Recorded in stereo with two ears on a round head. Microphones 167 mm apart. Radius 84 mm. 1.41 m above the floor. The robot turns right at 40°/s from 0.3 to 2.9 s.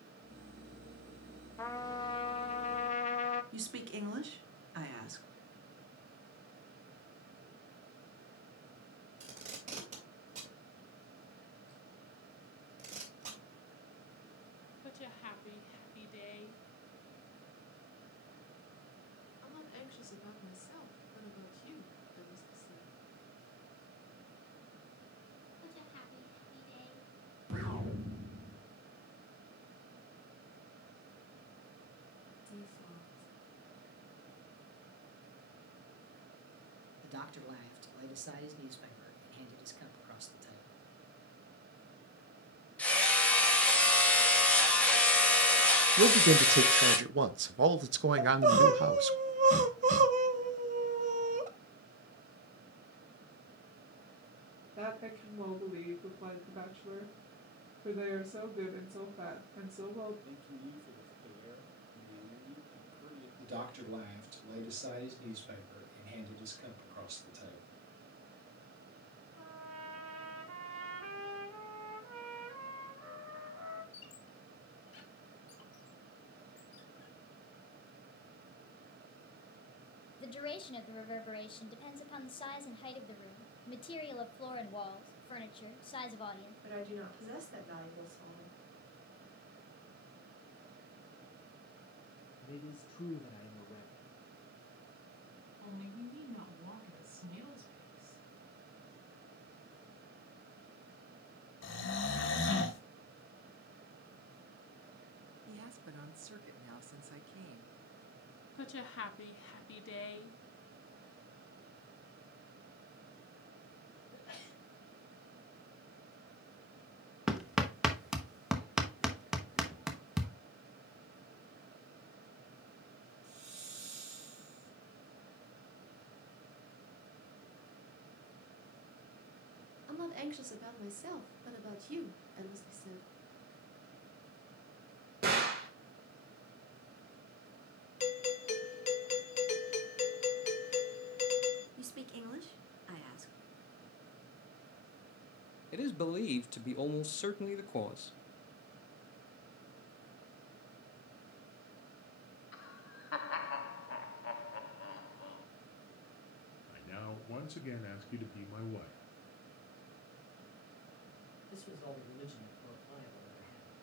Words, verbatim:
You speak English? I asked. Such a happy, happy day. I'm not anxious about myself, but about you, Elizabeth said. Such a happy, happy day. Default. The doctor laughed, laid aside his newspaper, and handed his cup across the table. You'll begin to take charge at once of all that's going on in the new house. That I can well believe, replied the bachelor, for they are so good and so fat and so well. Thanking you for the care, humanity, and courtesy. The doctor laughed, laid aside his newspaper, and handed his cup across the table. The duration of the reverberation depends upon the size and height of the room, material of floor and walls, furniture, size of audience. But I do not possess that valuable soul. It is true that I am a rebel. Only we need not walk at a snail's pace. He has been on circuit now since I came. Such a happy, happy day. I'm not anxious about myself, but about you, Elizabeth said. English? I asked. It is believed to be almost certainly the cause. I now once again ask you to be my wife. This was all the religion of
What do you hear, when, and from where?
1.6 s a trumpet: 20° left, 0.5 m; by 3.4 s 70° left, 0.5 m
3.5 s a woman speaking: 70° right (ahead or behind), 1.3 m
9.2 s tape being pulled: 40° right (ahead or behind), 2 m
14.8 s a woman speaking: 40° left (ahead or behind), 0.9 m
19.4 s a woman speaking: 80° left, 1.6 m
25.6 s a woman speaking: 35° left (ahead or behind), 5 m
27.5 s an explosion: 90° right, 2 m
32.5 s a woman speaking: 45° left (ahead or behind), 5 m
37.0 s a man speaking: 70° right (ahead or behind), 1.3 m
42.8 s hammering: 10° left (ahead or behind), 1.5 m
46.0 s a man speaking: 70° right (ahead or behind), 0.7 m
48.2 s crying: 40° right (ahead or behind), 0.8 m
54.8 s a woman speaking: 35° right (ahead or behind), 1.6 m
60.2 s a man speaking: 30° right (ahead or behind), 1.1 m
63.4 s a man speaking: 60° right (ahead or behind), 3 m
69.4 s a trumpet: 85° right, 2.0 m
73.9 s a squeak: 65° left (ahead or behind), 2 m
80.2 s a woman speaking: 25° left (ahead or behind), 0.8 m
86.6 s a woman speaking: 70° right (ahead or behind), 3 m
92.4 s a man speaking: 30° left (ahead or behind), 0.7 m
95.6 s a woman speaking: 80° right, 5 m
101.6 s snoring: 75° left (ahead or behind), 1.3 m
105.5 s a woman speaking: 75° right (ahead or behind), 0.9 m
108.5 s a woman speaking: 65° left (ahead or behind), 0.9 m
114.1 s a sneeze: 65° left (ahead or behind), 3 m
117.3 s hammering: 5° right (ahead or behind), 0.9 m
123.2 s a hiss: 40° right (ahead or behind), 1.8 m
129.9 s a woman speaking: 45° right (ahead or behind), 1.4 m
135.2 s a gunshot: 55° right (ahead or behind), 1.7 m
138.0 s a doorbell: 40° left (ahead or behind), 0.9 m
141.8 s a woman speaking: 80° right, 1.1 m
145.7 s a man speaking: 40° left (ahead or behind), 0.6 m
152.5 s laughter: 65° left (ahead or behind), 0.8 m
156.7 s a man speaking: 60° left (ahead or behind), 0.8 m
161.5 s a man speaking: 70° left (ahead or behind), 3.5 m